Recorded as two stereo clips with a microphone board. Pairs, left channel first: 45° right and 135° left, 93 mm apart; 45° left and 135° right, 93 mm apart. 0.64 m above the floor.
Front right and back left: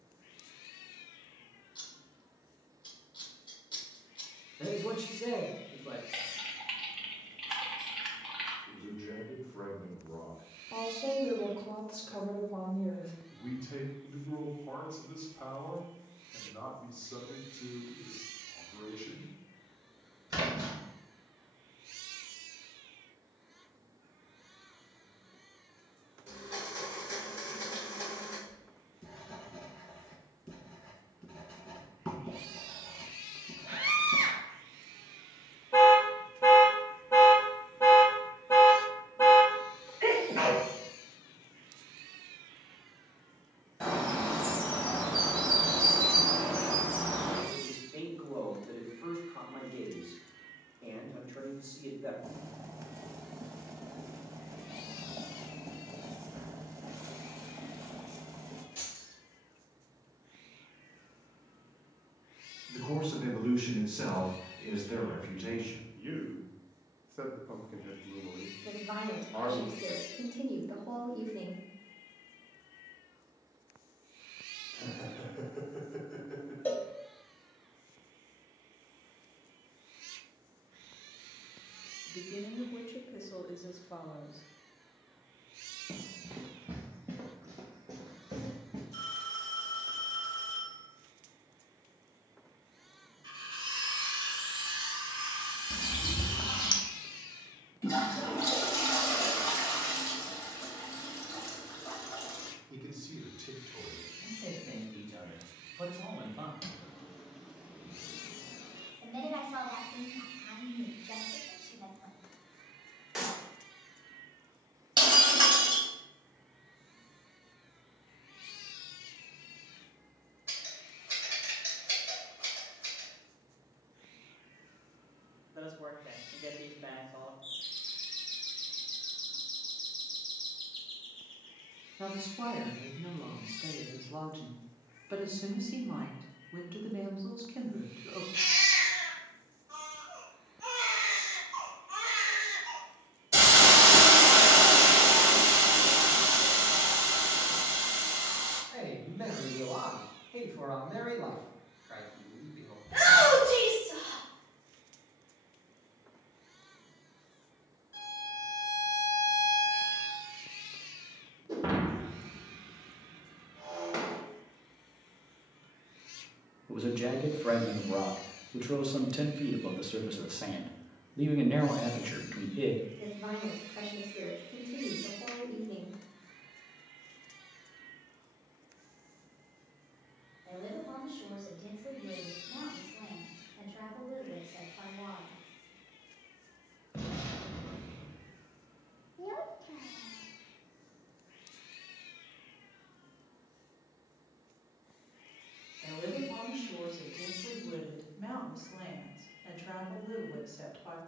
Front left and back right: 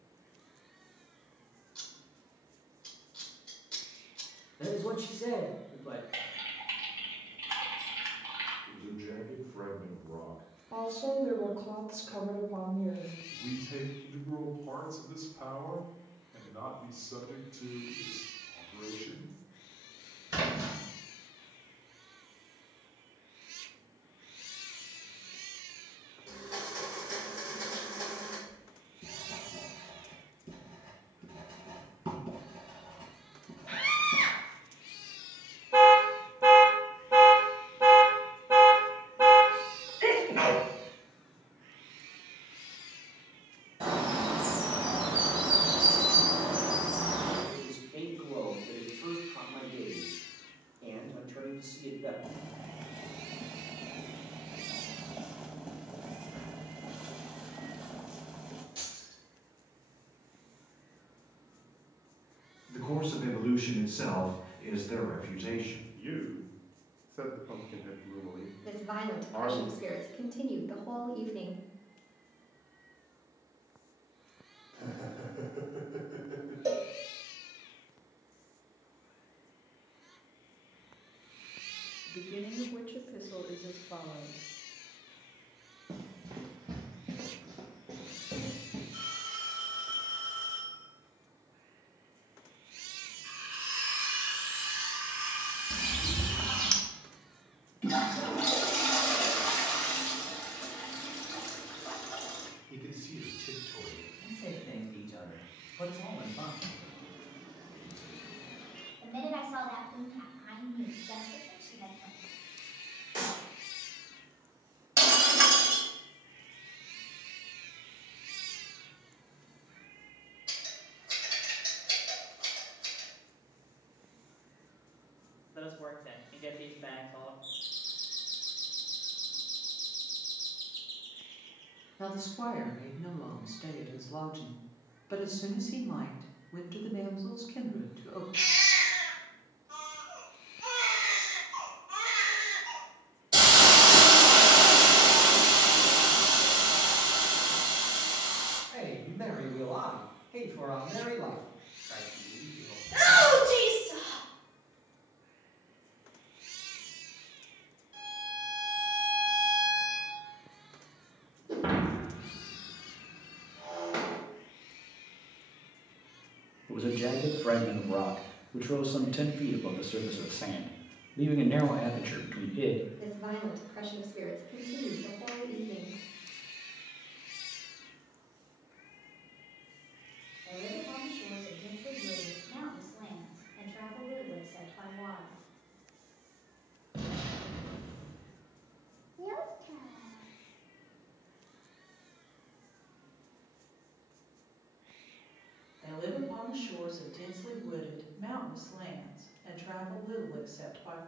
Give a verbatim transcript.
That is what she said. It's like, There's a jagged fragment of rock. Also, there were cloths covered upon the earth. We take integral parts of this power and not be subject to its operation? It was this faint glow that had first caught my gaze, and on turning to see it better, The course of evolution itself is their refutation. You, said the Pumpkinhead gloomily, then violent crashing stairs continued the whole evening. Beginning of which epistle is as follows. He could see her tiptoeing. Once they thanked each other, but it's all in fun. The minute I saw that thing cap, I knew just the trick she had planned. Let us work then, and get these bags all up. Now the squire made no long stay at his lodging, but as soon as he might, went to the damsel's kindred to open. A merry will I, hey for a merry life, cried he, leaping up. Oh, jeez! It was a jagged fragment of rock, which rose some ten feet above the surface of the sand, leaving a narrow aperture between it. This violent crushing spirits continued the whole evening. They live upon the shores of densely wooded, mountainous lands, and travel roadways edged by water. Your turn. They live upon the shores of densely wooded, mountainous lands, and travel little except by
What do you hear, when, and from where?
1.8 s scissors: 35° right, 0.8 m
4.6 s a man speaking: 35° left, 0.9 m
6.1 s typing on a keyboard: 140° right, 0.8 m
8.7 s a man speaking: 150° right, 1.4 m
10.7 s a woman speaking: 110° right, 1.3 m
13.3 s a man speaking: 115° right, 1.5 m
20.3 s a splash: straight behind, 1.8 m
26.3 s a blender: 170° right, 1.9 m
28.5 s writing: 130° right, 1.9 m
33.7 s a scream: 100° left, 0.8 m
35.7 s an alarm: 90° right, 0.7 m
40.0 s a sneeze: 175° right, 1.8 m
43.8 s a bird: 130° right, 1.6 m
47.5 s a man speaking: 165° right, 1.4 m
52.2 s boiling: 150° left, 0.5 m
58.8 s keys jangling: 155° right, 2 m
62.7 s a man speaking: 80° left, 1.2 m
66.0 s a man speaking: 175° left, 0.9 m
68.6 s a woman speaking: 125° left, 1.1 m
74.7 s laughter: 130° right, 1.1 m
76.7 s a cowbell: 105° right, 0.5 m
82.1 s a woman speaking: 15° right, 0.6 m
85.9 s running footsteps: 125° right, 0.8 m; by 88.8 s 175° left, 1.9 m
88.9 s a phone ringing: 170° right, 2 m
93.2 s cutlery clinking: 160° left, 1.1 m
95.7 s a bird: 35° right, 0.6 m
97.8 s a toilet flushing: 25° right, 1.4 m
102.7 s a man speaking: 155° left, 1.0 m
104.2 s a man speaking: 85° left, 1.2 m
106.6 s footsteps: 125° right, 1.4 m; by 108.9 s 120° left, 0.8 m
109.0 s a woman speaking: 160° left, 1.4 m
113.2 s a clap: 140° right, 1.1 m
115.0 s breaking glass: 165° left, 1.4 m
120.5 s scissors: 160° right, 1.6 m
125.5 s a man speaking: 105° left, 0.8 m
127.4 s a doorbell: 30° left, 1.1 m
132.0 s a woman speaking: 80° left, 0.8 m
138.3 s a baby crying: 170° right, 2.0 m
143.3 s a hiss: 170° right, 0.7 m
148.7 s a man speaking: 175° right, 1.4 m
152.8 s a shout: 175° right, 1.8 m
157.9 s a violin: 160° right, 1.7 m
161.5 s breaking glass: straight behind, 0.9 m
166.7 s a man speaking: 80° left, 0.6 m
173.0 s a woman speaking: 165° right, 1.6 m
175.3 s a finger snap: 75° left, 1.1 m
180.4 s a woman speaking: 150° left, 1.2 m
186.9 s an explosion: 110° right, 0.9 m
189.2 s a child speaking: 85° right, 0.6 m
195.8 s a woman speaking: 135° right, 2.0 m